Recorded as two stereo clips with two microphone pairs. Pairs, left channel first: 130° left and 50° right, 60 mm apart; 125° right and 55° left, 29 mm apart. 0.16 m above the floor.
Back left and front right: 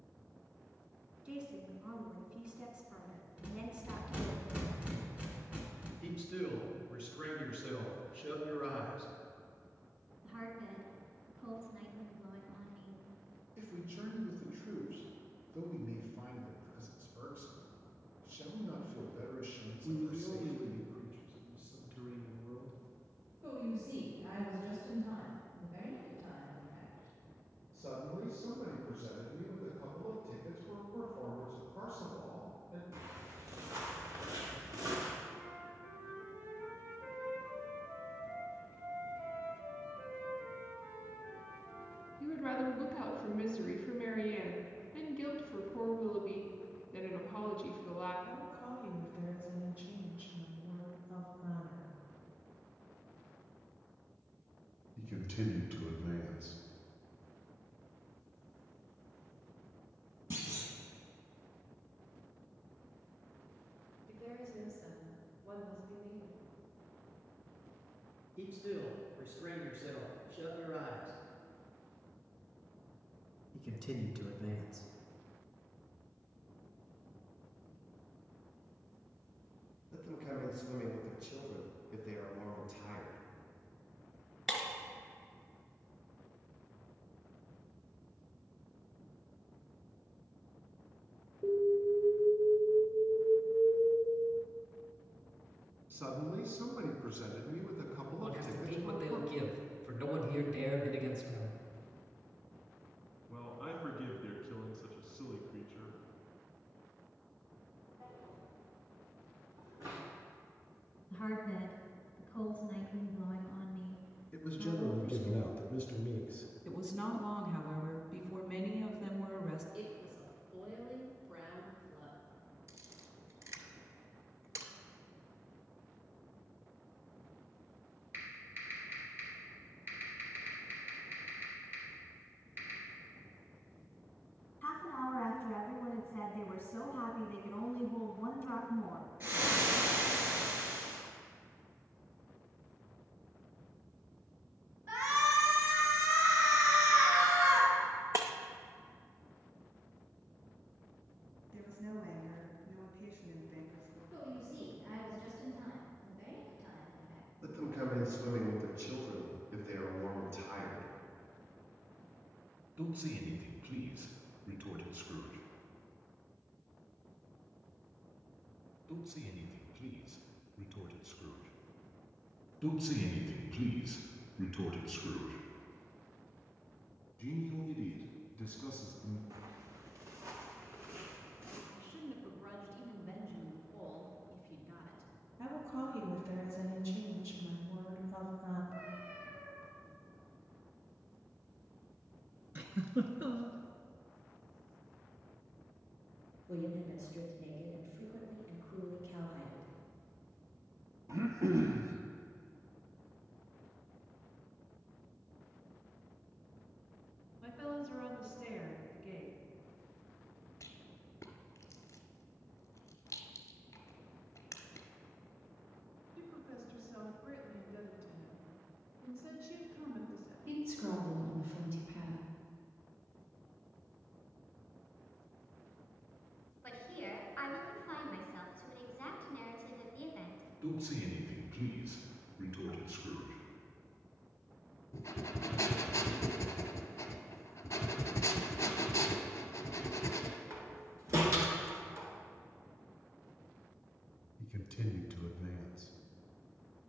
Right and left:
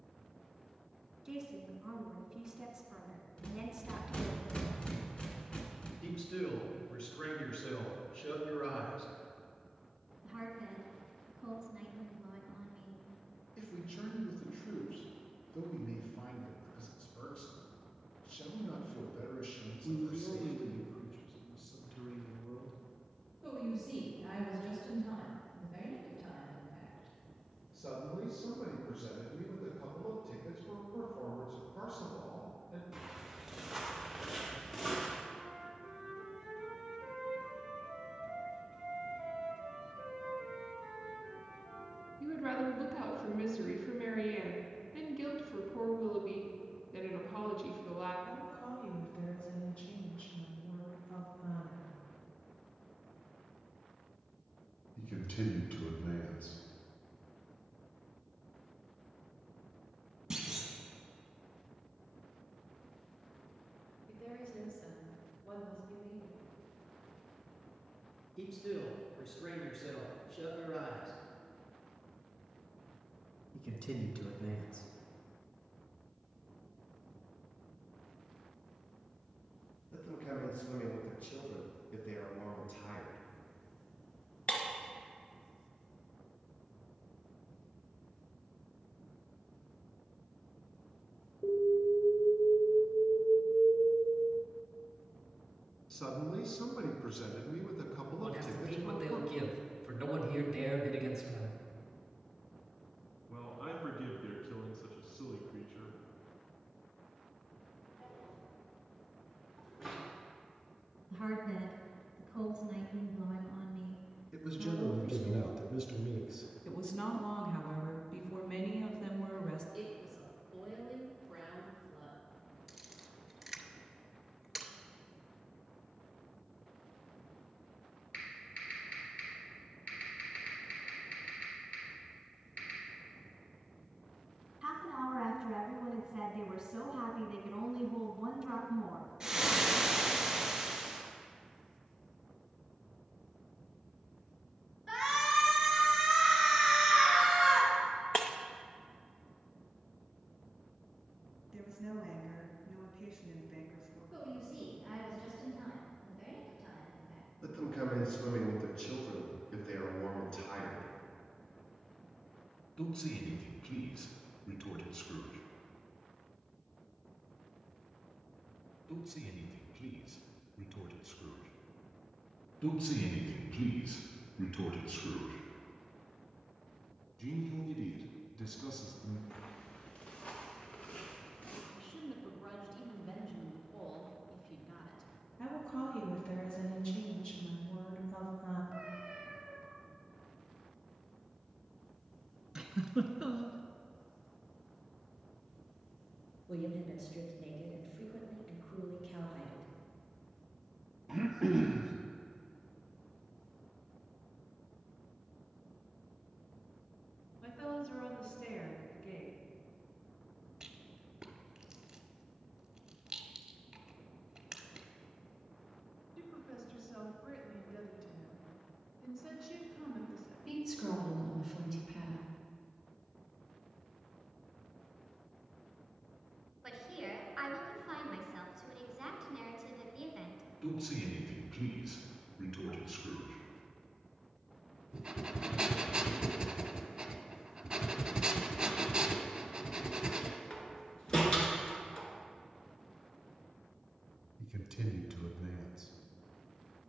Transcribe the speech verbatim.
Jason went onward a few steps further, and then stopped dead. Keep still. Restrain yourself. Shut your eyes. The hard bed, the cold night wind blowing on me. If we journey with the troops, though we may find their presence irksome, shall we not feel better assurance we of our safety? We are the only living creatures in this subterranean world. Oh, you see, I was just in time. The very nick of time, in fact. Suddenly, somebody presented me with a couple of tickets for a performance of Parsifal, and... You would rather look out for misery for Marianne, and guilt for poor Willoughby, than an apology for the lack. I will call you if there is any change, my word of honor. He continued to advance. If there is no sun, one must be waiting. Keep still. Restrain yourself. Shut your eyes. He continued to advance. Let them come in swimming with their children if they are warm or tired. Suddenly, somebody presented me with a couple one of tickets. One has to take what they will give, for no one here dare bid against will. Well, I forgive their killing such a silly creature. The hard bed, the cold night wind blowing on me. It was generally given out that Mister Meeks. It was not long, however, before many of them were arrested. It was a boiling brown flood. Half an hour after everyone had said they were so happy they could only hold one drop more. There was no anger, no impatience in the banker's look. Oh, you see, I was just in time. The very nick of time, in fact. Let them come in swimming with their children if they are warm and tired. Don't say anything, please, retorted Scrooge. Don't say anything, please, retorted Scrooge. Don't say anything, please, retorted Scrooge. Genial idiot discusses the... I shouldn't have begrudged even Benjamin the Pole, if you'd got it. I will call you if there is any change, my word of honor. William had been stripped naked and frequently and cruelly cowhided. My fellows are on the stairs at the gate. You professed yourself greatly indebted to him, and said she'd come at this hour. Feet scrabbled on the flinty path. But here, I will confine myself to an exact narrative of the event. Don't say anything, please, retorted Scrooge. He continued to advance.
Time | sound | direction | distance
1.2 | a woman speaking | 5° left | 2.0 m
3.4 | a rattle | 115° right | 1.4 m
6.0 | a man speaking | 115° right | 1.8 m
10.2 | a woman speaking | 10° left | 1.5 m
13.6 | a man speaking | 90° right | 1.9 m
19.8 | a man speaking | 50° right | 1.2 m
23.4 | a woman speaking | 25° right | 3 m
27.7 | a man speaking | 30° right | 2 m
32.9 | footsteps | 20° right | 3 m
35.3 | a flute | 5° right | 1.8 m
42.2 | a woman speaking | 165° left | 1.2 m
48.2 | a woman speaking | 110° right | 2.0 m
55.0 | a man speaking | 115° right | 2.5 m
60.3 | a clunk | 10° right | 2.0 m
64.1 | a woman speaking | 85° right | 2.5 m
68.4 | a man speaking | 50° right | 1.7 m
73.5 | a man speaking | 145° right | 1.6 m
79.9 | a man speaking | 125° right | 2.5 m
84.5 | breaking glass | 145° right | 1.2 m
91.4 | an alarm | 100° right | 1.6 m
95.9 | a man speaking | 70° right | 1.2 m
98.2 | a man speaking | 15° right | 1.4 m
103.3 | a man speaking | 145° right | 1.8 m
108.0 | a drawer | 55° right | 3 m
111.1 | a woman speaking | 100° left | 1.3 m
114.3 | a man speaking | 135° left | 1.2 m
116.7 | a woman speaking | 135° right | 1.2 m
119.7 | a woman speaking | 25° right | 1.5 m
122.7 | a camera shutter | 30° right | 0.6 m
128.1 | typing on a keyboard | 95° right | 2.5 m
134.6 | a woman speaking | 90° left | 1.5 m
139.2 | frying | 5° right | 2 m
144.9 | a shout | 40° right | 2 m
148.1 | breaking glass | 65° right | 0.6 m
151.5 | a woman speaking | 10° right | 2.0 m
154.1 | a woman speaking | 40° right | 2 m
157.4 | a man speaking | 75° right | 2.5 m
162.8 | a man speaking | 90° right | 1.4 m
168.9 | a man speaking | 15° left | 1.1 m
172.6 | a man speaking | 140° right | 2 m
177.2 | a man speaking | straight behind | 1.2 m
179.3 | footsteps | 65° right | 0.7 m
181.7 | a woman speaking | 65° right | 1.7 m
185.4 | a woman speaking | 75° right | 2.5 m
188.7 | a cat meowing | 5° left | 1.3 m
192.6 | a giggle | 5° right | 0.6 m
196.5 | a woman speaking | 40° right | 2.5 m
201.1 | throat clearing | 25° right | 0.8 m
207.4 | a woman speaking | 120° right | 1.6 m
210.6 | a rattle | 115° left | 0.7 m
216.2 | a woman speaking | 30° right | 1.7 m
220.5 | a woman speaking | 30° right | 2 m
226.6 | a woman speaking | 105° left | 1.1 m
230.6 | a man speaking | 45° right | 2 m
234.9 | breathing | 110° left | 0.8 m
240.5 | a door slam | 75° right | 1.4 m
244.4 | a man speaking | 80° left | 1.1 m